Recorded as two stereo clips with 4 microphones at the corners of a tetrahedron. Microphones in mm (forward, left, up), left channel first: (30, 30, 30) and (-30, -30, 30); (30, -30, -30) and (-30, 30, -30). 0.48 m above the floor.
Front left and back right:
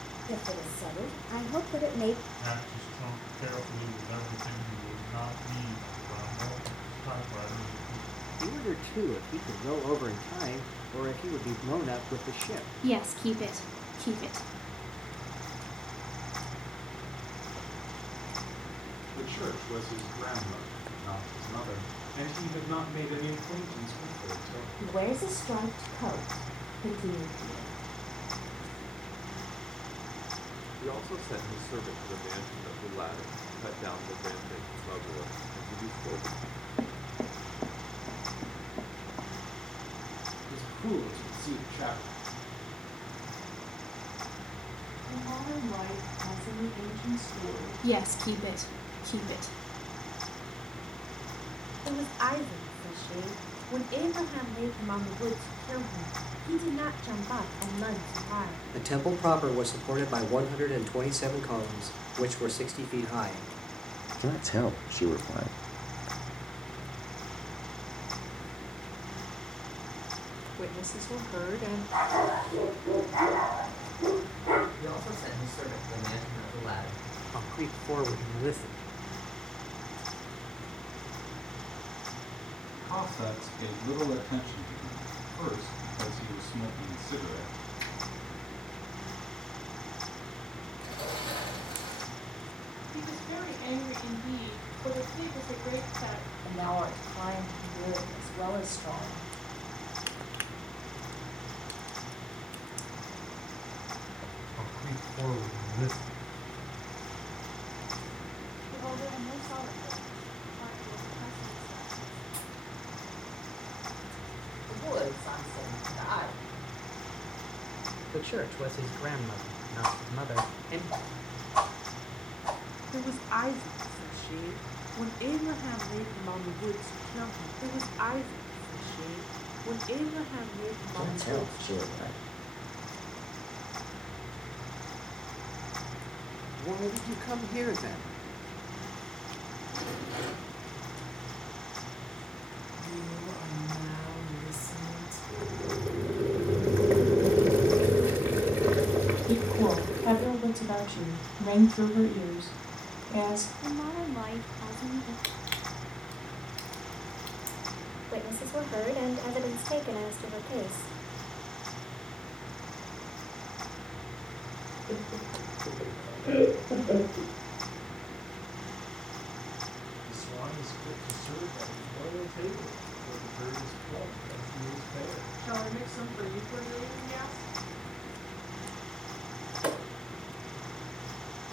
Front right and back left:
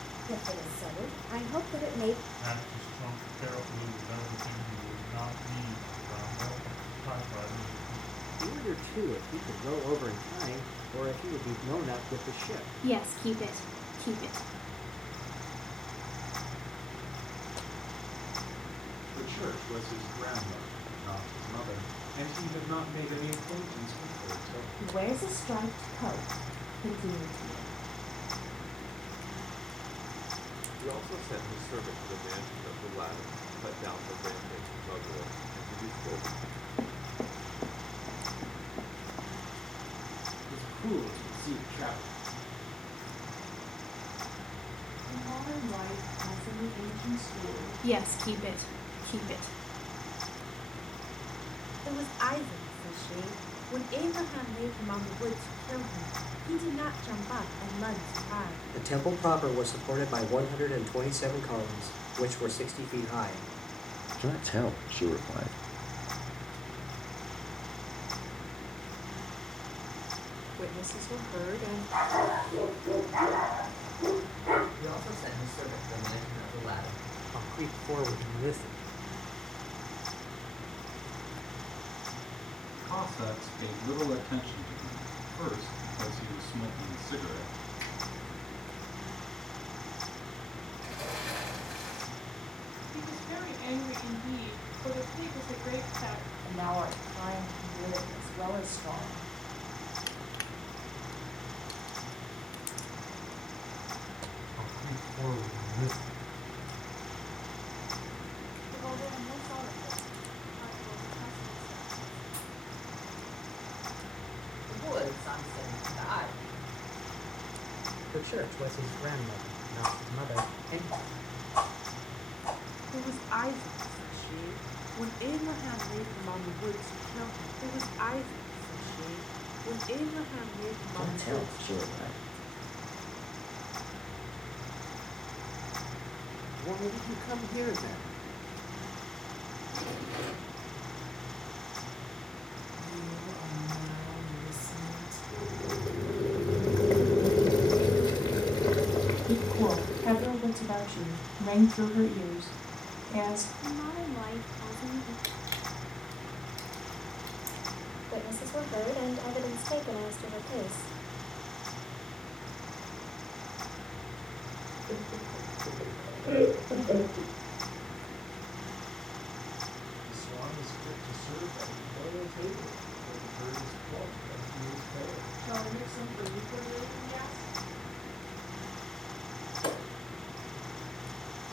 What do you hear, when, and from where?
0.3 s a woman speaking: 55° left, 1.8 m; by 2.2 s 105° left, 0.8 m
2.3 s a man speaking: 60° left, 6 m
8.4 s a man speaking: 100° left, 0.8 m
12.8 s a woman speaking: 60° right, 0.8 m
19.1 s a man speaking: 80° left, 5.5 m
24.8 s a woman speaking: 15° left, 1.8 m
30.8 s a man speaking: 95° left, 1.1 m
36.4 s knocking: 10° right, 1.0 m
40.5 s a man speaking: 25° left, 3 m
45.1 s a woman speaking: 85° left, 5.5 m
47.8 s a woman speaking: 20° left, 1.2 m
51.9 s a woman speaking: 80° right, 1.1 m
58.7 s a man speaking: 50° right, 1.2 m
64.1 s a man speaking: 20° left, 0.8 m
70.6 s a woman speaking: 100° left, 1.3 m
71.9 s a dog barking: 50° left, 5 m
74.8 s a man speaking: 90° left, 5.5 m
77.3 s a man speaking: 95° left, 0.9 m
82.8 s a man speaking: straight ahead, 3.5 m
87.8 s a finger snap: 70° left, 6.5 m
90.8 s a sliding door: 50° left, 1.4 m
92.9 s a woman speaking: 10° left, 3.5 m
96.5 s a woman speaking: 70° left, 2.5 m
100.1 s crushing: 75° right, 0.6 m
104.6 s a man speaking: 90° left, 2.5 m
108.7 s a woman speaking: 10° left, 1.4 m
112.3 s a pop: 75° left, 6 m
114.7 s a woman speaking: 60° left, 3 m
118.1 s a man speaking: 115° left, 1.1 m
119.8 s a whoosh: 25° right, 1.4 m
122.9 s a woman speaking: straight ahead, 1.1 m
127.6 s a woman speaking: 85° right, 0.9 m
130.8 s a man speaking: 25° left, 3 m
136.6 s a man speaking: 40° right, 1.2 m
139.7 s a rattle: 60° left, 4.5 m
142.8 s a woman speaking: 105° left, 1.7 m
145.3 s boiling: 70° right, 1.2 m
149.3 s a woman speaking: 5° left, 2.5 m
153.6 s a woman speaking: 65° right, 0.8 m
155.2 s crushing: 115° left, 1.2 m
158.1 s a woman speaking: 65° right, 1.4 m
164.9 s laughter: 100° left, 1.6 m
170.1 s a man speaking: 95° left, 4.5 m
175.4 s a woman speaking: 90° left, 4.5 m
179.6 s a thud: 60° right, 1.3 m